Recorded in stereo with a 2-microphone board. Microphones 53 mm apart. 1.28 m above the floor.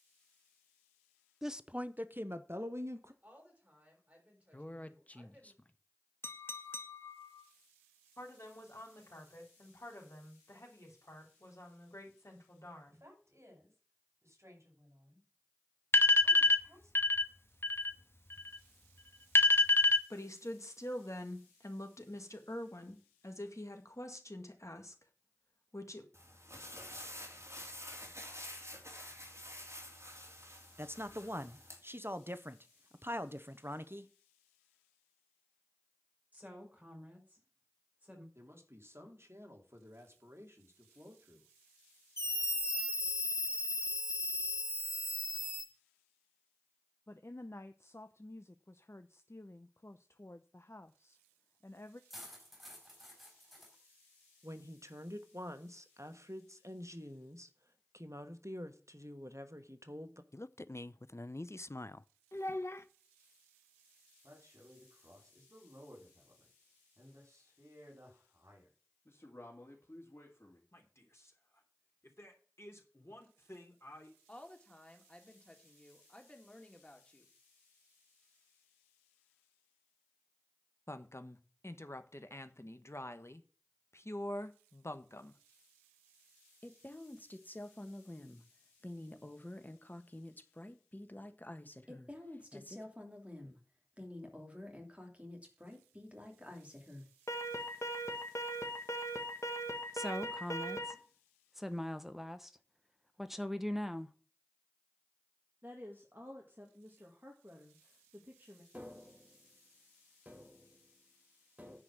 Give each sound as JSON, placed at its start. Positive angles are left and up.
{"t": 1.4, "sound": "a woman speaking", "side_deg": -10, "distance_m": 0.6}
{"t": 3.2, "sound": "a woman speaking", "side_deg": -30, "distance_m": 6.0}
{"t": 4.5, "sound": "a man speaking", "side_deg": 30, "distance_m": 1.1}
{"t": 6.2, "sound": "a clink", "side_deg": 55, "distance_m": 1.0}
{"t": 8.2, "sound": "a woman speaking", "side_deg": 80, "distance_m": 4.0}
{"t": 12.9, "sound": "a woman speaking", "side_deg": -65, "distance_m": 5.5}
{"t": 15.9, "sound": "an alarm", "side_deg": 55, "distance_m": 0.9}
{"t": 20.1, "sound": "a woman speaking", "side_deg": 80, "distance_m": 2.0}
{"t": 26.1, "sound": "crumpling", "side_deg": -60, "distance_m": 3.0}
{"t": 30.8, "sound": "a man speaking", "side_deg": -50, "distance_m": 0.8}
{"t": 36.3, "sound": "a woman speaking", "side_deg": -30, "distance_m": 4.5}
{"t": 38.4, "sound": "a man speaking", "side_deg": -55, "distance_m": 2.5}
{"t": 42.2, "sound": "a scream", "side_deg": 65, "distance_m": 2.5}
{"t": 47.1, "sound": "a woman speaking", "side_deg": 60, "distance_m": 0.6}
{"t": 52.1, "sound": "cutlery clinking", "side_deg": 0, "distance_m": 4.0}
{"t": 54.4, "sound": "a woman speaking", "side_deg": -80, "distance_m": 1.3}
{"t": 60.3, "sound": "a man speaking", "side_deg": 60, "distance_m": 0.5}
{"t": 62.3, "sound": "a child speaking", "side_deg": 55, "distance_m": 1.0}
{"t": 64.2, "sound": "a man speaking", "side_deg": -70, "distance_m": 4.5}
{"t": 69.0, "sound": "a man speaking", "side_deg": 60, "distance_m": 2.5}
{"t": 70.7, "sound": "a man speaking", "side_deg": 60, "distance_m": 3.0}
{"t": 74.3, "sound": "a woman speaking", "side_deg": 20, "distance_m": 2.0}
{"t": 80.9, "sound": "a woman speaking", "side_deg": 65, "distance_m": 1.0}
{"t": 86.6, "sound": "a woman speaking", "side_deg": 35, "distance_m": 1.4}
{"t": 91.9, "sound": "a woman speaking", "side_deg": -25, "distance_m": 3.0}
{"t": 97.3, "sound": "an alarm", "side_deg": 75, "distance_m": 1.6}
{"t": 99.9, "sound": "a woman speaking", "side_deg": -5, "distance_m": 1.0}
{"t": 105.6, "sound": "a woman speaking", "side_deg": -40, "distance_m": 1.8}
{"t": 108.7, "sound": "tapping", "side_deg": -30, "distance_m": 1.8}